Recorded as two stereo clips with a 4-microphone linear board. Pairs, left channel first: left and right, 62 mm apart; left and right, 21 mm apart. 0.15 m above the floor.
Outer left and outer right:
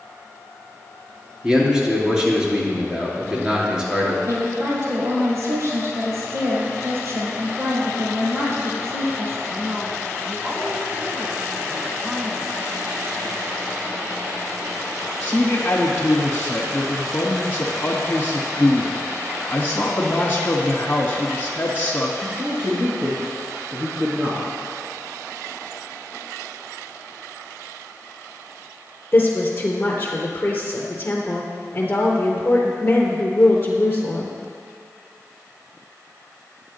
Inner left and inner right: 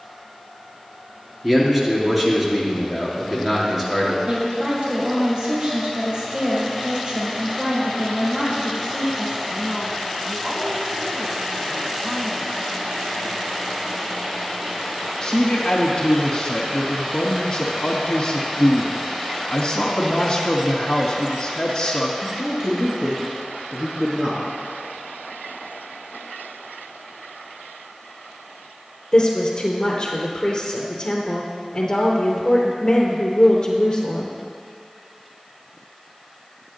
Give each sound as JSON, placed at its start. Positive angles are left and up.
{"t": 1.4, "sound": "a man speaking", "side_deg": -15, "distance_m": 2.5}
{"t": 4.3, "sound": "a woman speaking", "side_deg": -50, "distance_m": 3.0}
{"t": 9.5, "sound": "a woman speaking", "side_deg": -15, "distance_m": 1.7}
{"t": 15.2, "sound": "a man speaking", "side_deg": 30, "distance_m": 1.2}
{"t": 22.2, "sound": "a man speaking", "side_deg": -25, "distance_m": 2.5}
{"t": 29.1, "sound": "a woman speaking", "side_deg": 30, "distance_m": 2.5}